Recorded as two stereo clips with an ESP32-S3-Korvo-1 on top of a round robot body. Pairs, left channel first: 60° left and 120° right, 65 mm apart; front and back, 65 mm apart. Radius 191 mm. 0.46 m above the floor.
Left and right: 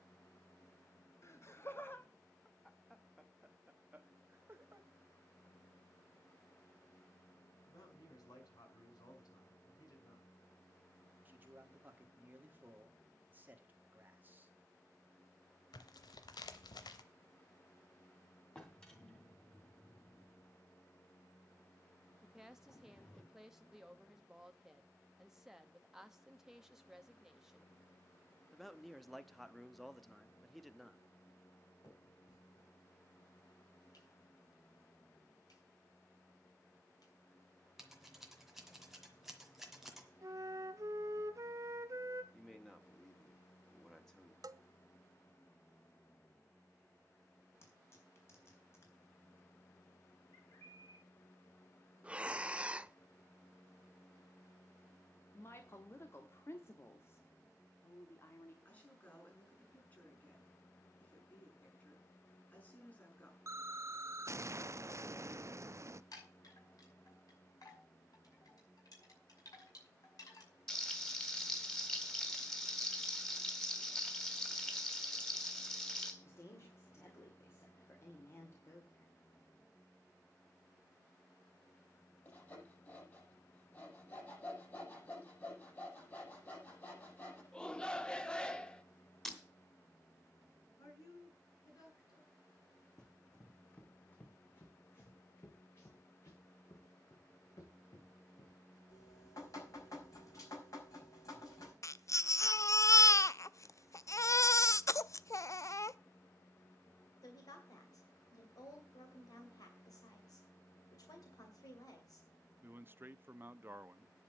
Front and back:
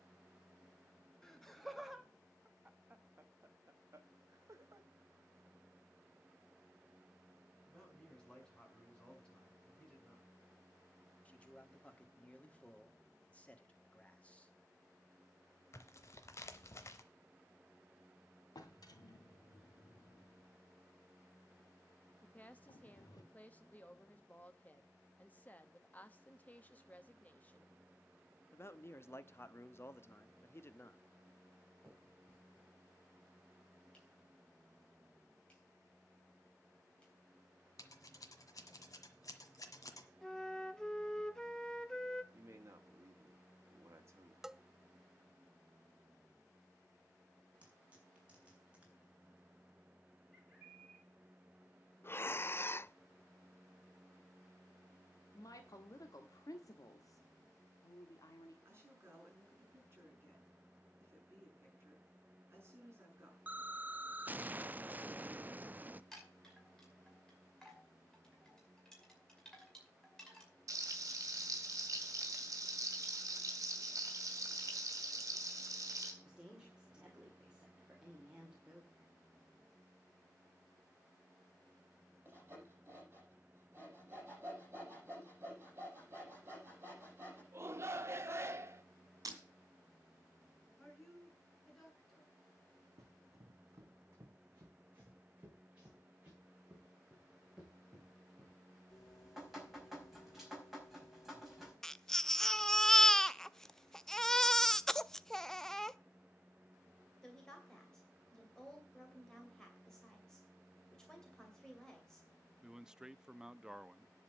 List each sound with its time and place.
1.2 s laughter: 80° left, 1.7 m; by 4.9 s 165° right, 1.9 m
7.7 s a man speaking: 75° left, 5 m
11.2 s a man speaking: 65° right, 2 m
15.7 s tearing paper: 50° left, 0.6 m
18.6 s a drawer: 15° right, 2.5 m
22.2 s a woman speaking: 40° right, 1.1 m
28.5 s a man speaking: 25° right, 1.3 m
31.8 s a finger snap: 75° left, 5 m
37.8 s scissors: 30° right, 1.7 m
40.2 s a flute: 80° right, 0.9 m
42.3 s a man speaking: 140° left, 1.9 m
44.4 s a bell: 95° right, 0.5 m
47.6 s tearing paper: 110° left, 4 m
50.3 s a bird: 100° left, 7 m
52.0 s breathing: 50° right, 0.6 m
55.3 s a woman speaking: 15° left, 1.6 m
58.6 s a woman speaking: 125° left, 7 m
63.5 s an explosion: 125° right, 0.6 m
66.1 s a chime: 80° left, 5.5 m
70.7 s frying: 140° left, 2.5 m
76.2 s a woman speaking: 105° left, 2.5 m
82.2 s sawing: 120° left, 7 m
87.5 s a shout: 135° left, 1.3 m
89.2 s breaking glass: 145° left, 2.5 m
90.8 s a woman speaking: 90° left, 7.5 m
93.0 s running footsteps: 140° left, 1.8 m; by 98.8 s 95° left, 4 m
98.9 s dripping: 90° left, 5.5 m
101.8 s a baby crying: 80° left, 0.6 m
107.2 s a woman speaking: 80° left, 2.5 m
112.6 s a man speaking: 110° right, 0.7 m